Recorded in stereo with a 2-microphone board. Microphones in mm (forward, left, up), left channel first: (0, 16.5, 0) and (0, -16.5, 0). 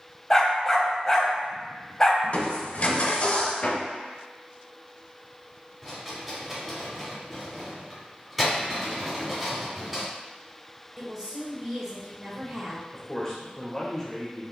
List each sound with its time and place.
0.3 s a dog barking: 15° left (ahead or behind), 0.7 m
2.2 s crushing: 50° left (ahead or behind), 0.8 m
3.6 s hammering: 45° left (ahead or behind), 0.8 m
5.8 s a rattle: 5° right (ahead or behind), 1.5 m
11.0 s a woman speaking: 15° right (ahead or behind), 1.3 m
12.9 s a man speaking: 15° left (ahead or behind), 1.1 m